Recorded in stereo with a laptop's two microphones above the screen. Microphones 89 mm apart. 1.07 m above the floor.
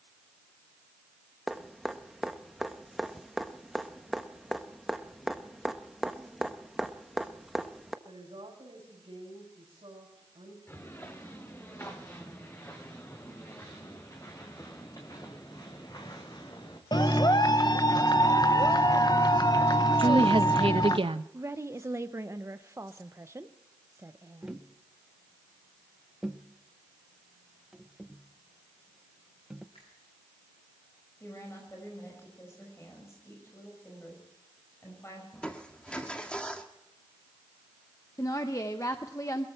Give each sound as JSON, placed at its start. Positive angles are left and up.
{"t": 1.5, "sound": "dripping", "side_deg": 0, "distance_m": 1.0}
{"t": 8.1, "sound": "a woman speaking", "side_deg": -85, "distance_m": 5.5}
{"t": 10.7, "sound": "footsteps", "side_deg": 25, "distance_m": 6.5}
{"t": 16.9, "sound": "a clap", "side_deg": 50, "distance_m": 0.7}
{"t": 20.0, "sound": "a woman speaking", "side_deg": -80, "distance_m": 0.6}
{"t": 21.3, "sound": "a woman speaking", "side_deg": -30, "distance_m": 0.8}
{"t": 24.4, "sound": "tapping", "side_deg": -5, "distance_m": 0.8}
{"t": 29.8, "sound": "a finger snap", "side_deg": 70, "distance_m": 10.0}
{"t": 31.2, "sound": "a woman speaking", "side_deg": 30, "distance_m": 5.5}
{"t": 35.3, "sound": "crushing", "side_deg": 10, "distance_m": 1.5}
{"t": 38.2, "sound": "a woman speaking", "side_deg": 40, "distance_m": 0.5}